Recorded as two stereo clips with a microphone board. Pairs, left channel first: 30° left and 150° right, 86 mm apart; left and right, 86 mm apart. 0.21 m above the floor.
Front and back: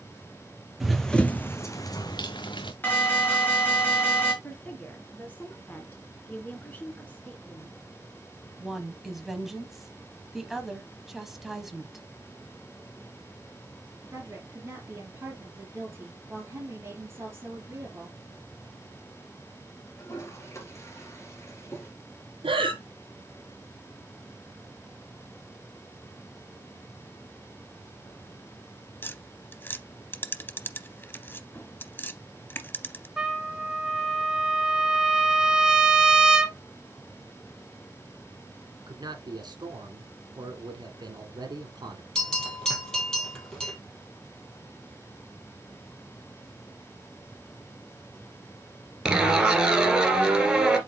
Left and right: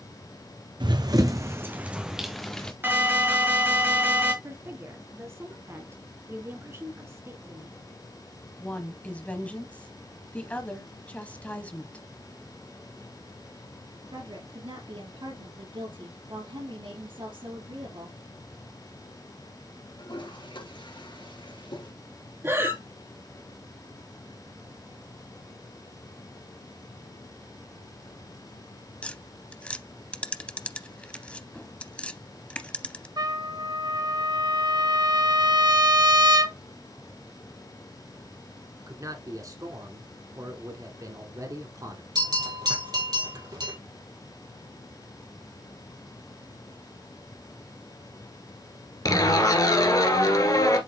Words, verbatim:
Per figure, the same event gave the impression of stateliness. One is vengeance, the other chastisement. Frederick could not be unpardonably guilty, while Henry made himself so agreeable. Could not be a storm, or it would have been already upon it.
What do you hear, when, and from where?
0.8 s running footsteps: 60° right, 0.8 m; by 2.7 s 10° left, 1.0 m
2.8 s an alarm: 35° right, 3 m
4.4 s a woman speaking: 35° right, 2.0 m
8.6 s a woman speaking: 130° left, 1.0 m
14.1 s a woman speaking: 95° right, 3.5 m
20.0 s a toilet flushing: 85° left, 2.5 m
22.4 s breathing: 150° right, 1.2 m
29.0 s tapping: 35° left, 0.6 m
33.2 s a trumpet: 70° right, 0.9 m
38.9 s a man speaking: 130° right, 1.9 m
42.1 s a bell: 55° right, 2.5 m
49.0 s a zipper: 130° left, 2 m